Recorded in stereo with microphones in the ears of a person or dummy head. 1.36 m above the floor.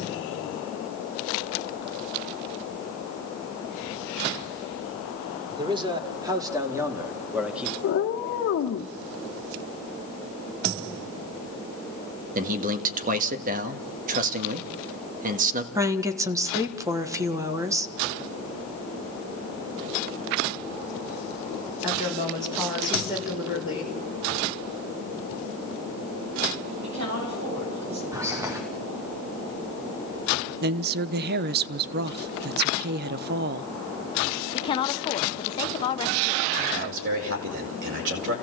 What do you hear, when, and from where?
5.5 s a man speaking: 25° right (ahead or behind), 2.5 m; by 7.7 s centre (ahead or behind), 1.8 m
7.8 s a cat meowing: 60° left (ahead or behind), 1.5 m
12.3 s a man speaking: 45° right (ahead or behind), 1.7 m
15.8 s a woman speaking: 15° right (ahead or behind), 1.4 m
21.8 s a woman speaking: 10° right (ahead or behind), 5.5 m
26.8 s a woman speaking: 65° right (ahead or behind), 8.5 m
28.1 s whispering: 15° right (ahead or behind), 0.9 m
30.6 s a woman speaking: 55° right (ahead or behind), 0.8 m
34.5 s a woman speaking: 30° left (ahead or behind), 1.1 m
36.7 s a man speaking: 70° right (ahead or behind), 4.5 m